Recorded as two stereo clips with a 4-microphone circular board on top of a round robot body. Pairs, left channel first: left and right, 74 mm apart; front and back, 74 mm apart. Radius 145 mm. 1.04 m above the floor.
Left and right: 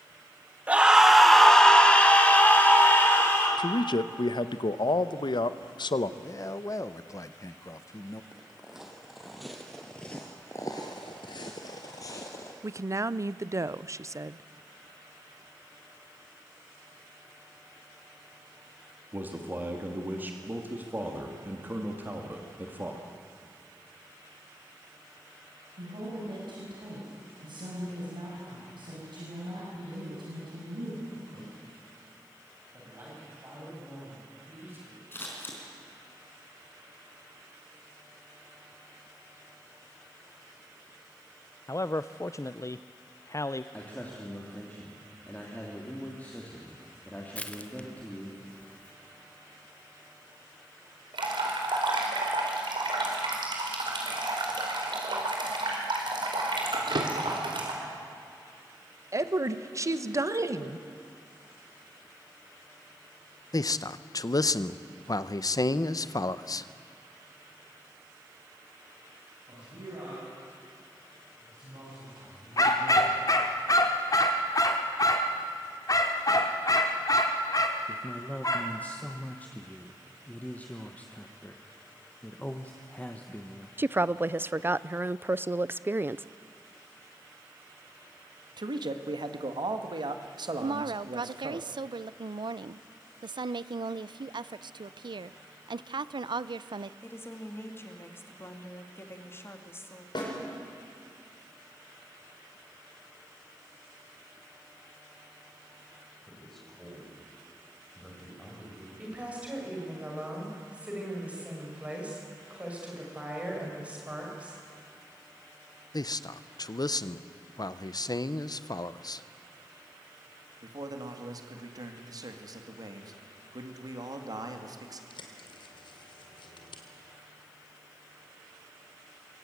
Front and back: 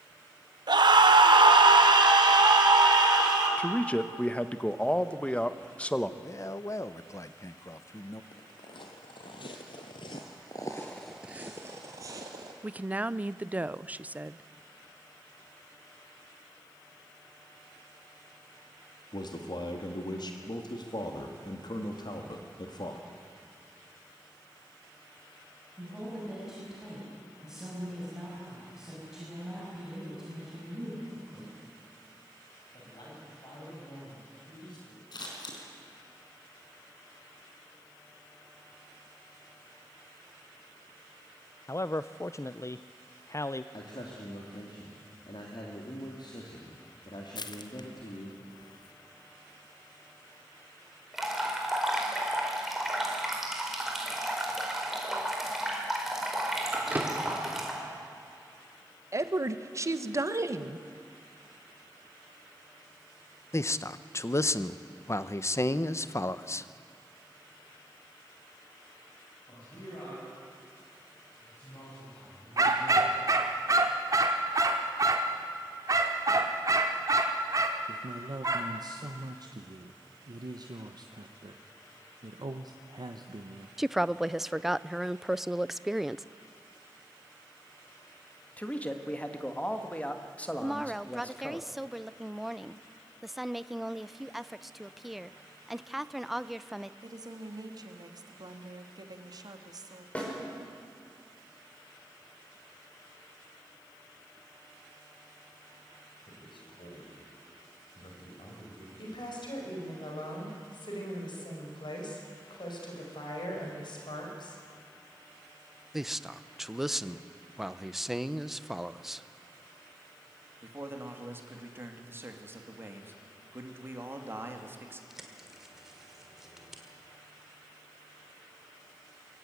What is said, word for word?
To reach it, we had to go all the way up Salome. Well, well, replied Pencroft, who no. We can now knead the dough, she said. Was the flag under which both his father and Colonel Talbot had fought. You hold it too tight, and somebody is not high, so that you will not be able to make it move. But like the fire morning, please be. However, fortunately, Halley... I trust in your friendship, and I have a inward certainty that I shall be indebted to you. Edward, she's dying. They stopped to listen while he sang as follows. If my love means so much to you, it is yours, Hector. It always has been yours. She probably has forgotten her own personal experience. To reach it, we had to go all the way up Salome's Morrow brought a very sober-looking morning, the sun making only a few efforts to appear, and Catherine augured from it, it is only nature makes the blunder of giving the sharpest sword. He passed her evening alone, sitting in the same place, close to the fire and the sparks. They stopped to listen while he sang as follows. Before the Nautilus could return to the surface of the waves, couldn't we all die of asphyxia?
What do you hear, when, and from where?
0.7 s a scream: 160° right, 1.9 m; by 3.6 s 150° left, 5.5 m
3.6 s a man speaking: 75° left, 0.8 m
6.2 s a man speaking: 45° left, 0.8 m
8.3 s footsteps: 10° right, 3 m; by 12.5 s 140° left, 2 m
12.6 s a woman speaking: 115° right, 0.7 m
19.1 s a man speaking: 25° right, 1.9 m
25.8 s a woman speaking: 95° right, 7 m
32.7 s a man speaking: 30° right, 9 m
35.1 s scissors: 30° left, 4 m
41.7 s a man speaking: 45° left, 0.6 m
43.7 s a man speaking: 20° left, 3 m
47.4 s crushing: 20° left, 1.3 m
51.1 s dripping: 95° right, 4.5 m
56.7 s a drawer: 110° right, 2 m
59.1 s a woman speaking: 135° right, 1.4 m
63.5 s a man speaking: 55° left, 0.7 m
69.5 s a man speaking: 45° right, 9 m
72.6 s a dog barking: 135° left, 1.1 m
77.9 s a man speaking: 160° left, 1.3 m
83.8 s a woman speaking: 95° right, 0.6 m
88.6 s a man speaking: 70° right, 1.5 m
90.6 s a woman speaking: 90° right, 0.5 m
97.0 s a woman speaking: 150° left, 2 m
100.2 s a snare drum: 75° left, 6 m
106.3 s a man speaking: 5° left, 5.5 m
109.0 s a woman speaking: 15° right, 5.5 m
115.9 s a man speaking: 95° left, 0.9 m
120.6 s a man speaking: 120° right, 2.5 m
125.1 s a bird: 95° left, 1.7 m